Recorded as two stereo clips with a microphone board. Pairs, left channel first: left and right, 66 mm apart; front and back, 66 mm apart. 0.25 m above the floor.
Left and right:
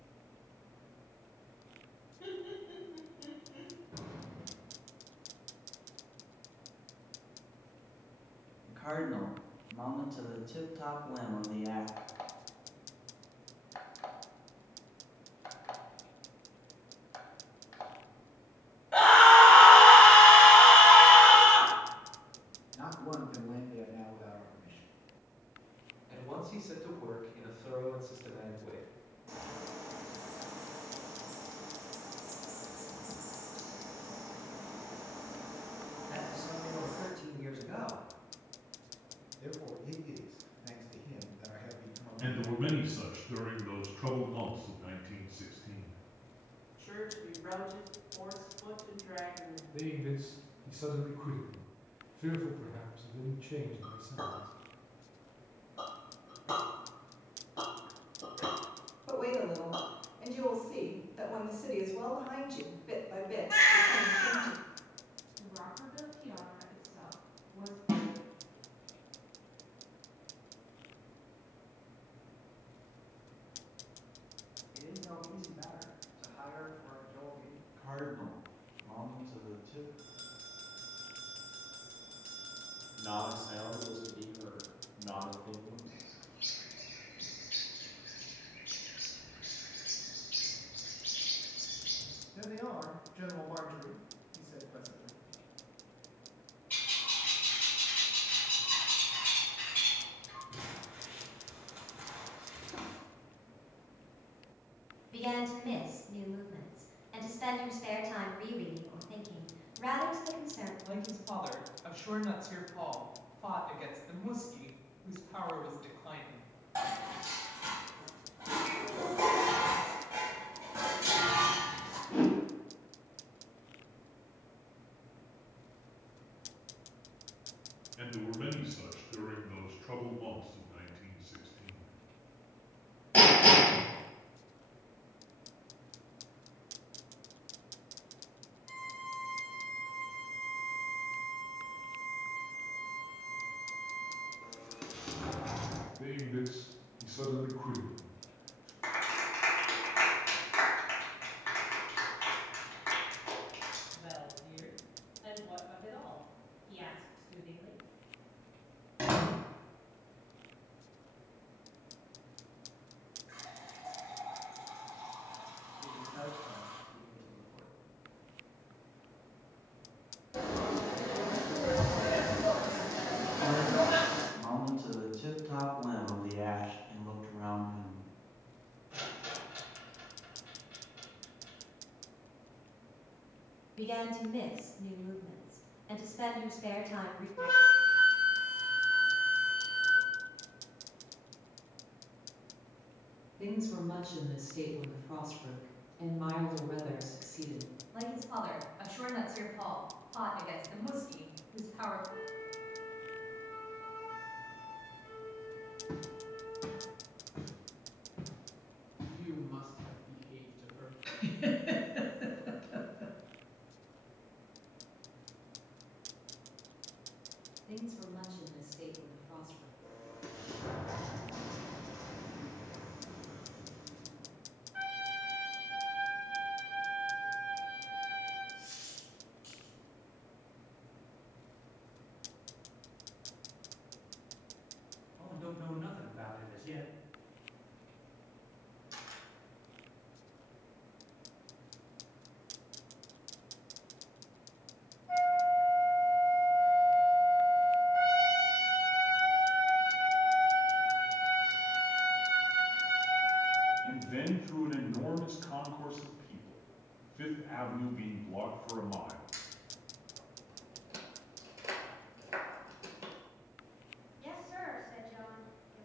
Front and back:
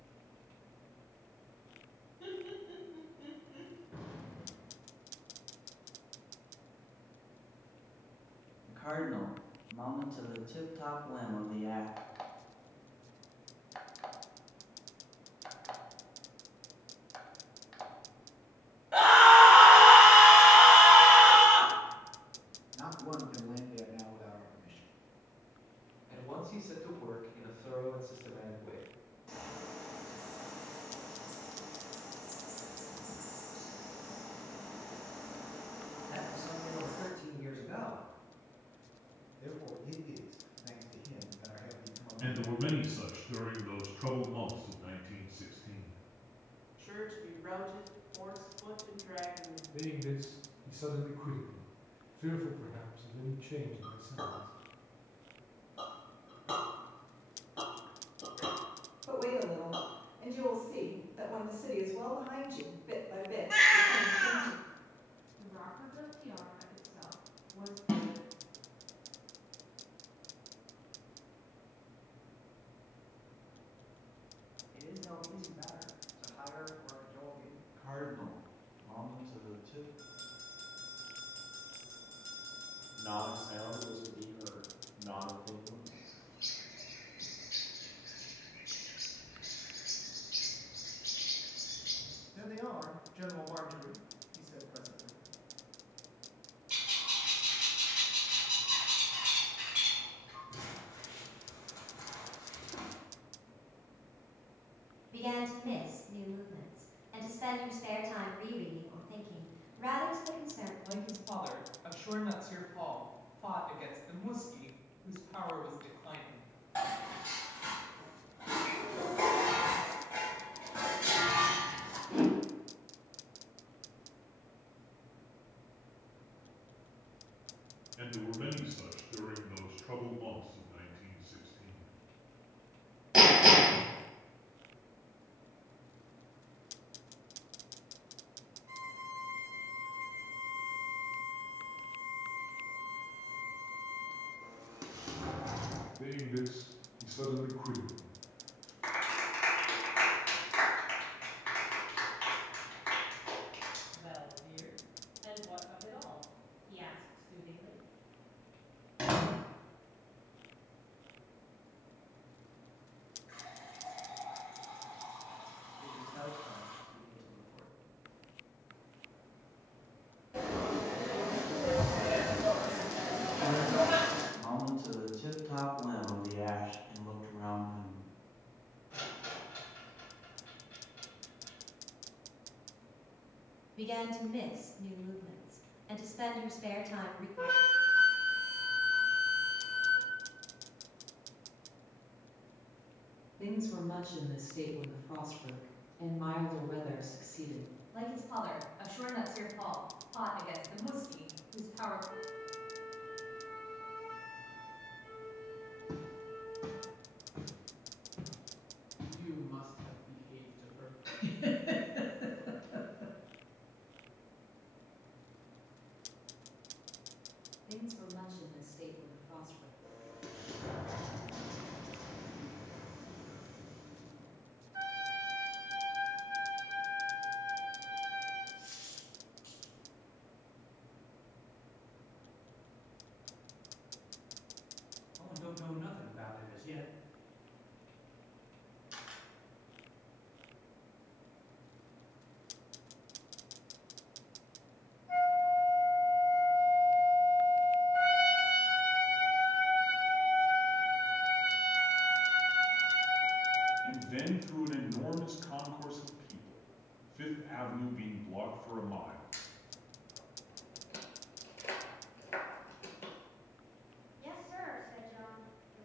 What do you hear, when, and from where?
2.2 s laughter: 75° left, 1.3 m
3.9 s an explosion: 105° right, 1.1 m
8.7 s a man speaking: 5° left, 0.9 m
12.0 s an alarm clock: 80° left, 0.6 m
18.9 s a scream: 135° left, 1.0 m
22.8 s a man speaking: 95° left, 1.6 m
26.1 s a man speaking: 5° left, 1.2 m
29.3 s a bird: 70° right, 1.2 m
36.1 s a man speaking: straight ahead, 1.8 m
39.4 s a man speaking: 20° left, 1.4 m
42.2 s a man speaking: 135° right, 1.5 m
46.8 s a woman speaking: 120° left, 1.7 m
49.7 s a man speaking: 145° right, 1.2 m
53.8 s a clink: 70° left, 1.8 m
59.1 s a woman speaking: 165° left, 1.1 m
63.5 s a baby crying: 80° left, 0.5 m
65.4 s a woman speaking: 125° right, 1.8 m
67.9 s a snare drum: 65° right, 0.7 m
74.7 s a man speaking: 55° right, 1.2 m
77.7 s a man speaking: 120° right, 1.2 m
80.0 s a bell: 25° right, 0.7 m
83.0 s a man speaking: 165° right, 1.1 m
85.9 s a bird: 30° left, 0.8 m
92.3 s a man speaking: 110° left, 1.1 m
96.7 s a bird: 120° left, 1.4 m
100.5 s crumpling: 25° right, 1.0 m
105.1 s a woman speaking: 175° right, 1.4 m
110.8 s a woman speaking: 40° left, 1.5 m
116.8 s dishes clattering: 65° right, 2.0 m
122.1 s a whoosh: 110° left, 1.5 m
128.0 s a man speaking: 160° right, 1.4 m
133.1 s hammering: 115° left, 1.4 m
138.7 s a violin: 170° left, 1.1 m
144.4 s an explosion: 170° left, 0.6 m
146.0 s a man speaking: 50° right, 1.4 m
148.8 s a clap: 60° left, 1.2 m
153.9 s a woman speaking: straight behind, 1.4 m
159.0 s a door slam: 120° right, 1.0 m
163.3 s a running tap: 60° right, 1.5 m
165.8 s a man speaking: 85° right, 1.8 m
170.3 s frying: 105° left, 1.7 m
173.3 s a man speaking: 45° right, 1.9 m
178.9 s a rattle: 50° right, 1.7 m
183.8 s a woman speaking: 95° left, 1.1 m
187.4 s a flute: 70° left, 0.9 m
193.4 s a woman speaking: 30° right, 1.3 m
197.9 s a woman speaking: 45° right, 1.7 m
202.1 s a flute: 80° left, 0.6 m
205.9 s footsteps: 170° right, 0.8 m; by 209.9 s 105° left, 2.5 m
209.0 s a woman speaking: 30° right, 1.2 m
211.1 s a giggle: 10° left, 1.1 m
217.7 s a woman speaking: 150° right, 1.1 m
219.8 s an explosion: 100° left, 1.4 m
224.7 s a trumpet: 160° right, 0.7 m
228.5 s a dropped coin: 45° left, 1.1 m
235.2 s a man speaking: 110° right, 1.4 m
238.9 s a camera shutter: 110° right, 0.6 m
245.1 s a flute: 35° left, 1.3 m
247.9 s a trumpet: 115° right, 1.1 m
253.8 s a man speaking: 95° left, 1.0 m
259.3 s a squeak: 55° right, 0.7 m
264.2 s a woman speaking: 160° right, 1.2 m